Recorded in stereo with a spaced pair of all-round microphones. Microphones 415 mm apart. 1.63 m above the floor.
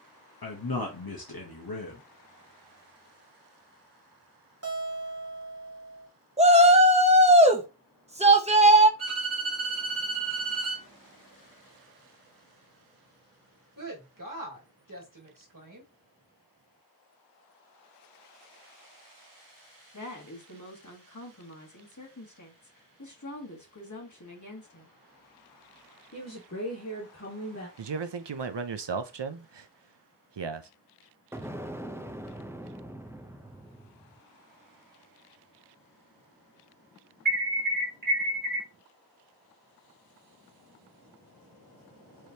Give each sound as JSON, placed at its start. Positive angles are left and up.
{"t": 0.4, "sound": "a man speaking", "side_deg": 60, "distance_m": 0.8}
{"t": 4.6, "sound": "a guitar", "side_deg": -35, "distance_m": 1.3}
{"t": 6.4, "sound": "a shout", "side_deg": -15, "distance_m": 0.8}
{"t": 9.0, "sound": "a violin", "side_deg": -30, "distance_m": 1.7}
{"t": 13.8, "sound": "a woman speaking", "side_deg": -50, "distance_m": 1.8}
{"t": 19.9, "sound": "a woman speaking", "side_deg": 45, "distance_m": 1.5}
{"t": 26.1, "sound": "a woman speaking", "side_deg": 35, "distance_m": 1.1}
{"t": 27.8, "sound": "a man speaking", "side_deg": -80, "distance_m": 0.5}
{"t": 31.3, "sound": "an explosion", "side_deg": -5, "distance_m": 0.5}
{"t": 37.2, "sound": "an alarm", "side_deg": -50, "distance_m": 1.3}